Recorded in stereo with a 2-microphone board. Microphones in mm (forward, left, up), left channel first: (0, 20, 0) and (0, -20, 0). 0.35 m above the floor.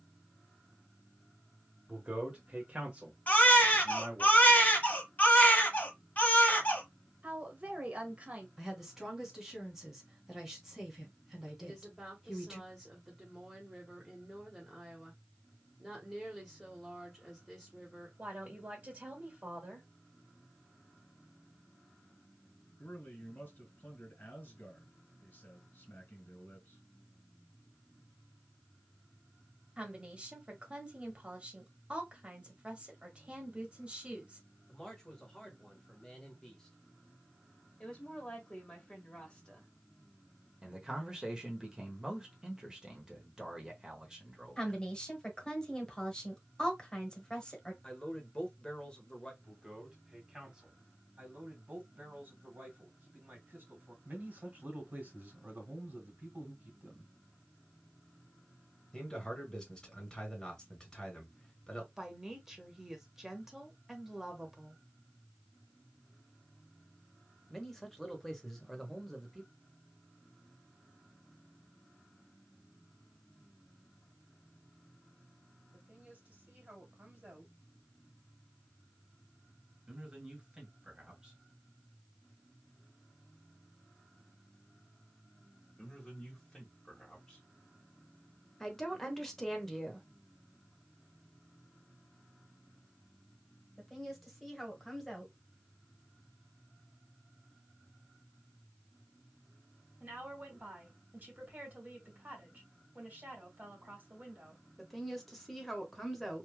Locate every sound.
1.9 s a man speaking: 25° right (ahead or behind), 1.0 m; by 4.3 s 20° right (ahead or behind), 1.5 m
3.3 s a baby crying: 45° left (ahead or behind), 1.4 m
7.2 s a woman speaking: 35° right (ahead or behind), 1.1 m
8.6 s a woman speaking: 10° right (ahead or behind), 1.7 m
11.6 s a woman speaking: centre (ahead or behind), 1.4 m
18.2 s a woman speaking: 30° right (ahead or behind), 1.7 m
22.8 s a man speaking: 55° left (ahead or behind), 1.9 m
29.8 s a woman speaking: 25° right (ahead or behind), 1.3 m
34.7 s a man speaking: 15° left (ahead or behind), 1.2 m
37.8 s a woman speaking: 30° left (ahead or behind), 1.6 m
40.6 s a man speaking: 15° right (ahead or behind), 1.0 m
44.6 s a woman speaking: 20° left (ahead or behind), 1.2 m
47.8 s a man speaking: 25° left (ahead or behind), 0.8 m
49.4 s a man speaking: 15° right (ahead or behind), 1.8 m
51.2 s a man speaking: 50° right (ahead or behind), 2 m
54.0 s a man speaking: 45° right (ahead or behind), 1.7 m
58.9 s a man speaking: 20° left (ahead or behind), 2.0 m
62.0 s a woman speaking: 10° right (ahead or behind), 0.9 m
67.5 s a man speaking: 5° left (ahead or behind), 0.9 m
75.7 s a woman speaking: 45° right (ahead or behind), 2.0 m
79.9 s a man speaking: 20° right (ahead or behind), 2 m
85.8 s a man speaking: 15° left (ahead or behind), 1.3 m
88.6 s a woman speaking: 10° left (ahead or behind), 0.9 m
93.8 s a woman speaking: 5° left (ahead or behind), 1.4 m
100.0 s a woman speaking: 45° right (ahead or behind), 1.9 m
104.8 s a woman speaking: 5° left (ahead or behind), 1.0 m